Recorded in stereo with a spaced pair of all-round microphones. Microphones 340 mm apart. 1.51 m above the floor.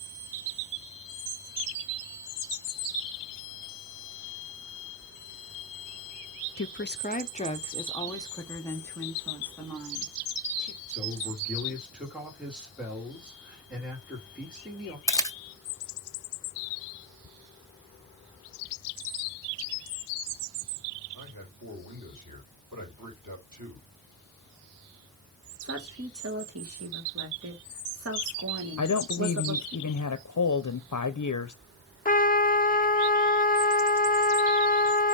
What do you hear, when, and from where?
6.6 s a woman speaking: 45° left (ahead or behind), 0.6 m; by 10.8 s centre (ahead or behind), 3 m
10.9 s a man speaking: 5° right (ahead or behind), 2.5 m
15.1 s a camera shutter: 10° left (ahead or behind), 0.9 m
21.1 s a man speaking: 70° right (ahead or behind), 3 m
25.6 s a woman speaking: 45° right (ahead or behind), 1.7 m
28.8 s a woman speaking: 60° left (ahead or behind), 0.5 m
32.0 s a trumpet: 25° left (ahead or behind), 0.5 m